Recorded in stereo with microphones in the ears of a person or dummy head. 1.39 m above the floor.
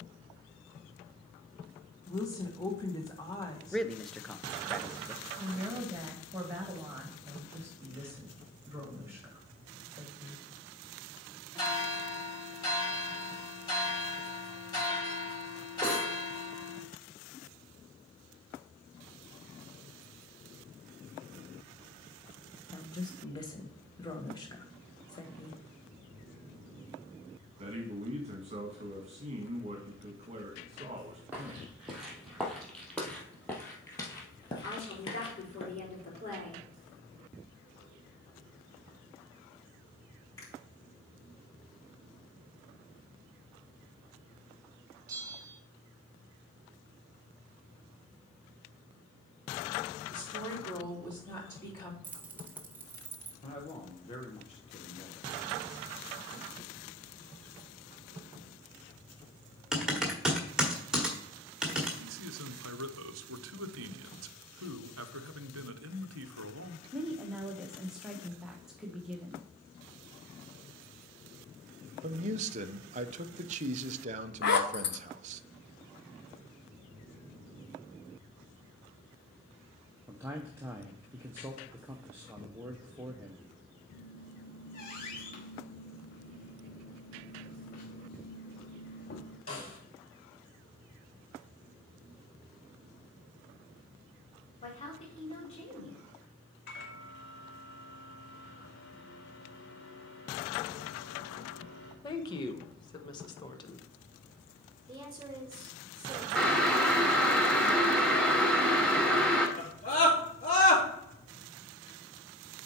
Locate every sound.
2.1 s a woman speaking: 15° left (ahead or behind), 1.6 m
3.7 s a man speaking: 5° left (ahead or behind), 0.7 m
5.4 s a woman speaking: 5° right (ahead or behind), 2.5 m
7.2 s a woman speaking: 15° right (ahead or behind), 1.8 m
11.6 s a bell: 25° left (ahead or behind), 3 m
15.8 s cutlery clinking: 15° left (ahead or behind), 3 m
22.7 s a woman speaking: 20° left (ahead or behind), 1.3 m
27.6 s a man speaking: 30° right (ahead or behind), 1.5 m
31.3 s footsteps: 5° right (ahead or behind), 2.5 m; by 35.6 s 35° left (ahead or behind), 1.9 m
34.6 s a woman speaking: 45° left (ahead or behind), 4 m
40.4 s a finger snap: 20° left (ahead or behind), 3.5 m
45.1 s a bell: 20° right (ahead or behind), 1.1 m
50.1 s a woman speaking: 20° left (ahead or behind), 3.5 m
52.0 s keys jangling: 10° right (ahead or behind), 0.7 m
53.4 s a man speaking: 35° left (ahead or behind), 1.0 m
59.7 s typing on a keyboard: 5° right (ahead or behind), 1.5 m
62.0 s a man speaking: 75° right (ahead or behind), 0.7 m
66.9 s a woman speaking: 5° right (ahead or behind), 1.2 m
72.0 s a man speaking: 40° right (ahead or behind), 0.6 m
74.4 s a zipper: 50° left (ahead or behind), 0.6 m
80.1 s a man speaking: 10° right (ahead or behind), 0.8 m
83.9 s a squeak: 45° left (ahead or behind), 1.0 m
89.5 s a snare drum: 40° left (ahead or behind), 4 m
94.6 s a woman speaking: 30° left (ahead or behind), 3.5 m
96.7 s a microwave: 60° left (ahead or behind), 1.6 m
102.0 s a woman speaking: 25° left (ahead or behind), 1.0 m
104.9 s a woman speaking: 20° right (ahead or behind), 3.5 m
106.3 s boiling: 5° left (ahead or behind), 1.7 m
109.6 s a scream: 45° left (ahead or behind), 3 m